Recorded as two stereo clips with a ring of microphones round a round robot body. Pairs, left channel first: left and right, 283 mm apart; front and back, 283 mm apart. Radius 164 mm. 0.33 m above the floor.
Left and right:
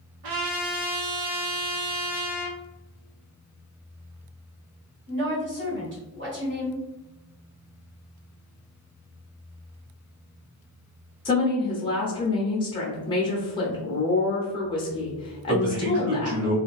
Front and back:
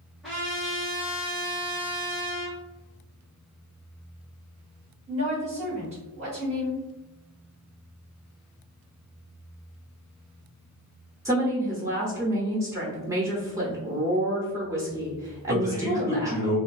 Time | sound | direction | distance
0.2 | a trumpet | 90° right | 0.9 m
5.1 | a woman speaking | 120° right | 1.9 m
11.2 | a woman speaking | 125° left | 0.8 m
15.5 | a man speaking | 105° right | 1.3 m